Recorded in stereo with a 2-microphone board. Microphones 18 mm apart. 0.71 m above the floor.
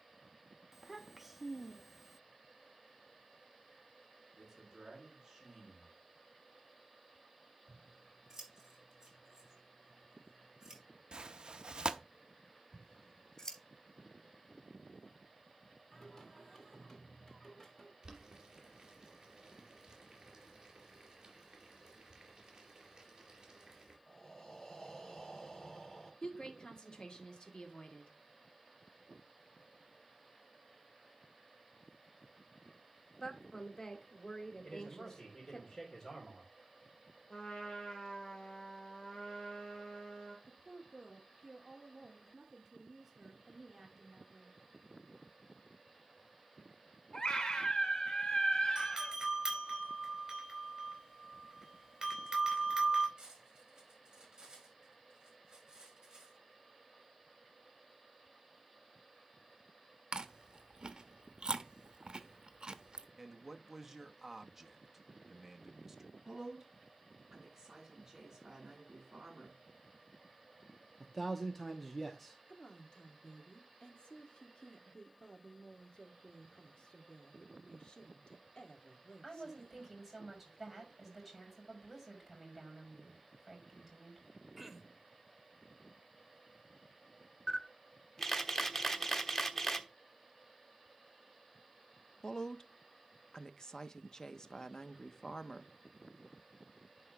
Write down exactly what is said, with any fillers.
Taxi. It's a dreaded shame. Too great concentration is to be avoided. Buck on the bank, worried and anxious. It is a mercy he didn't shake his arm off. The poor girl, here all alone with nothing to amuse her, and he acting that way. And what was your object? Demanded Mister Hello? An exciting chase by an angry farmer. A thousand times yes. Come on, Tom, baby, and see if you can't beat Bobby Moore's opening constable. It would be a shame to ever win. I wasn't thinking so much of that as the chance of a blizzard coming down on you, Frank continued. Followed an exciting chase by an angry farmer.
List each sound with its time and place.
0.7 s a child speaking: 10° right (ahead or behind), 0.7 m
4.4 s a man speaking: 20° right (ahead or behind), 7 m
7.7 s scissors: 30° right (ahead or behind), 7 m
11.1 s tearing paper: 55° right (ahead or behind), 0.6 m
12.7 s scissors: 45° left (ahead or behind), 3.5 m
15.9 s singing: 20° left (ahead or behind), 3.5 m
18.0 s boiling: 40° right (ahead or behind), 3 m
24.1 s breathing: 25° left (ahead or behind), 2.5 m
26.2 s a woman speaking: 55° left (ahead or behind), 2.0 m
33.2 s a woman speaking: 30° left (ahead or behind), 1.9 m
34.6 s a man speaking: 35° left (ahead or behind), 3 m
37.3 s a trumpet: 80° left, 3.5 m
40.5 s a woman speaking: 25° right (ahead or behind), 1.6 m
47.1 s a scream: 60° left (ahead or behind), 2.0 m
48.8 s a doorbell: 40° right (ahead or behind), 4 m
53.2 s cutlery clinking: 45° right (ahead or behind), 6 m
60.1 s chewing: 45° right (ahead or behind), 0.9 m
63.2 s a man speaking: 10° right (ahead or behind), 1.0 m
66.2 s a woman speaking: 30° right (ahead or behind), 6.5 m
71.0 s a man speaking: 5° left (ahead or behind), 0.9 m
72.5 s a woman speaking: 60° left (ahead or behind), 1.7 m
79.2 s a woman speaking: 5° right (ahead or behind), 5 m
84.6 s throat clearing: centre (ahead or behind), 0.9 m
87.5 s a camera shutter: 15° left (ahead or behind), 1.1 m
92.2 s a woman speaking: 40° left (ahead or behind), 0.7 m